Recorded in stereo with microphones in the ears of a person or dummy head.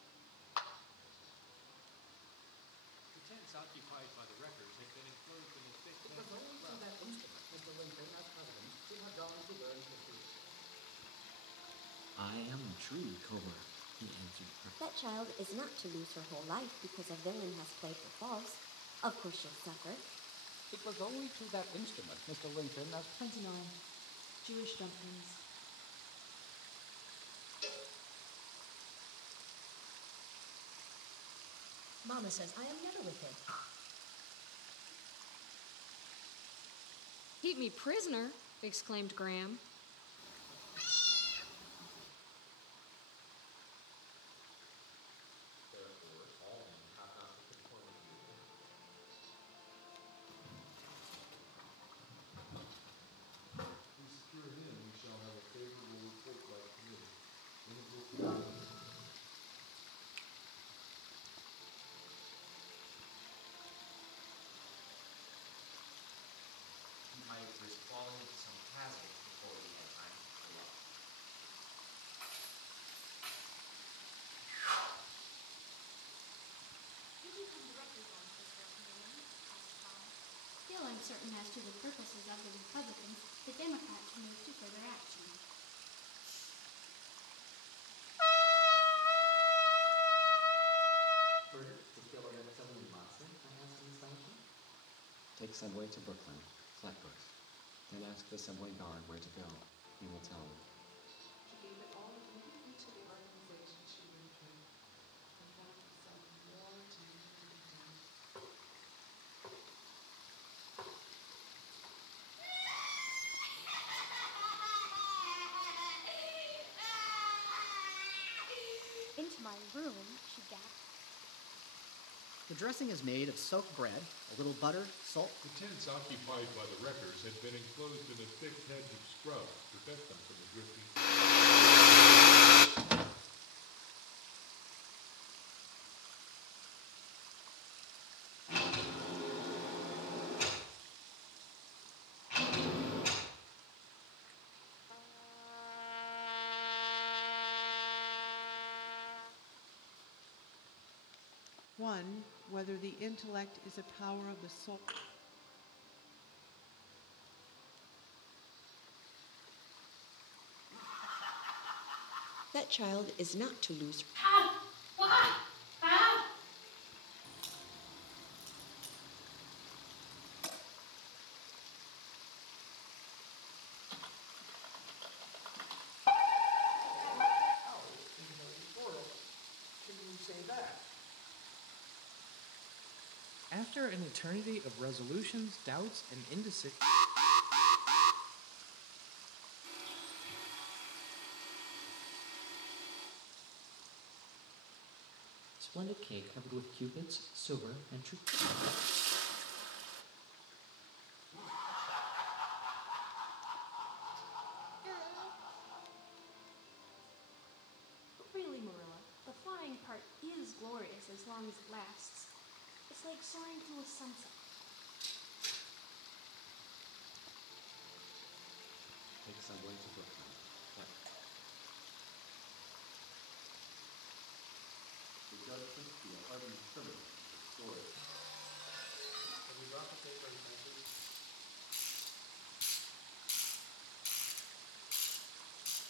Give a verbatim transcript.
The tents occupied by the wreckers had been enclosed in a thick... It was only to that instant Mister Winter and his husband should have gone to learn to do. I am a true Cobra, he answered her. That child is not to lose her whole life because a villain has played her false. Of course she'll suffer. It was only to that instrument Mister Lincoln as... twenty-nine. Jewish dumplings. Mama says I am never with him. Keep me prisoner, exclaimed Graham. Risk falling into some chasm before we had time to pull up. Did you come directly from this afternoon? asked Tom. Still uncertain as to the purposes of the Republicans, the Democrats moved to further action. Take subway to Brooklyn. Flatbush. Then ask the subway guard where to go. He will tell you. She gave it all immediately to the organization she went to. And found something more to do. Into my room, she gasped. The dressing is made of soaked bread, a little butter, salt. The tents occupied by the wreckers had been enclosed in a thick hedge of scrub to protect them from the drifting. One, whether the intellect is a power of the soul. That child is not to lose. Ow! Ow! Ow! Can you say that? After an eternity of resolutions, doubts, and indecision... Splendid cake covered with cupids, silver, and true... Really, Marilla, the flying part is glorious as long as it lasts. It's like soaring through a sunset. Take subway to Brooklyn. What? The judge took the hardened criminal to the story. Have we brought the paper and pencils?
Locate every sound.
0.6 s a clap: 80° left, 1.4 m
3.1 s a man speaking: 80° left, 2.5 m
6.0 s a man speaking: 55° right (ahead or behind), 1.8 m
12.2 s a man speaking: 70° right (ahead or behind), 0.8 m
14.8 s a woman speaking: 30° right (ahead or behind), 1.1 m
20.7 s a man speaking: 35° left (ahead or behind), 1.1 m
23.2 s a woman speaking: 70° left (ahead or behind), 1.2 m
27.6 s a cowbell: 50° left (ahead or behind), 2.5 m
32.0 s a woman speaking: 65° right (ahead or behind), 1.1 m
33.5 s a whoosh: 35° left (ahead or behind), 9.5 m
37.4 s a woman speaking: 70° left (ahead or behind), 0.6 m
40.2 s a cat meowing: 20° left (ahead or behind), 1.1 m
45.7 s a man speaking: 80° left, 4.5 m
50.3 s boiling: 80° left, 3.5 m
53.9 s a man speaking: 70° left (ahead or behind), 5 m
58.1 s a piano: 45° left (ahead or behind), 10 m
60.2 s a finger snap: 60° right (ahead or behind), 0.9 m
67.1 s a man speaking: 80° left, 7 m
72.2 s keys jangling: 5° left (ahead or behind), 7 m
74.5 s a whoosh: 45° right (ahead or behind), 2.5 m
77.2 s a woman speaking: centre (ahead or behind), 5 m
80.7 s a woman speaking: 60° left (ahead or behind), 2.5 m
86.2 s a hiss: 45° left (ahead or behind), 8 m
88.2 s a trumpet: 25° left (ahead or behind), 1.0 m
91.5 s a man speaking: 10° right (ahead or behind), 3 m
95.4 s a man speaking: 30° left (ahead or behind), 1.6 m
101.5 s a woman speaking: 25° left (ahead or behind), 5.5 m
108.3 s dishes clattering: 15° right (ahead or behind), 4.5 m
112.4 s crying: 75° left (ahead or behind), 4.5 m
119.2 s a woman speaking: 15° left (ahead or behind), 0.7 m
122.5 s a man speaking: 70° left (ahead or behind), 0.7 m
125.4 s a man speaking: 70° left (ahead or behind), 2.5 m
131.0 s a hair dryer: 60° left (ahead or behind), 0.5 m
132.8 s a door slam: 10° right (ahead or behind), 1.0 m
138.5 s a sliding door: 50° left (ahead or behind), 6 m
144.9 s a trumpet: 30° left (ahead or behind), 0.5 m
151.8 s a woman speaking: 50° left (ahead or behind), 0.5 m
154.9 s a thud: 35° right (ahead or behind), 5.5 m
160.7 s laughter: 90° left, 1.6 m
162.5 s a woman speaking: 40° left (ahead or behind), 0.7 m
164.2 s a scream: 60° left (ahead or behind), 7.5 m
167.2 s a crack: 20° left (ahead or behind), 3 m
173.9 s typing on a keyboard: 25° right (ahead or behind), 2 m
176.1 s a fire alarm: 40° left (ahead or behind), 1.5 m
177.7 s a man speaking: 60° left (ahead or behind), 3.5 m
183.5 s a man speaking: 50° right (ahead or behind), 0.6 m
186.8 s an alarm: 60° right (ahead or behind), 0.6 m
189.6 s a blender: 40° right (ahead or behind), 5 m
195.6 s a man speaking: 35° right (ahead or behind), 1.3 m
198.3 s a splash: 75° right (ahead or behind), 1.0 m
201.3 s laughter: 35° left (ahead or behind), 4 m
204.8 s a child speaking: 50° right (ahead or behind), 0.6 m
208.2 s a woman speaking: 25° left (ahead or behind), 1.7 m
215.0 s a camera shutter: 70° left (ahead or behind), 9 m
219.2 s a man speaking: 80° left, 2 m
221.1 s dripping: 45° right (ahead or behind), 1.3 m
225.3 s a man speaking: 20° right (ahead or behind), 3 m
227.9 s a chime: 80° left, 4.5 m
229.5 s a man speaking: 85° left, 5 m
230.8 s a rattle: 60° left (ahead or behind), 3.5 m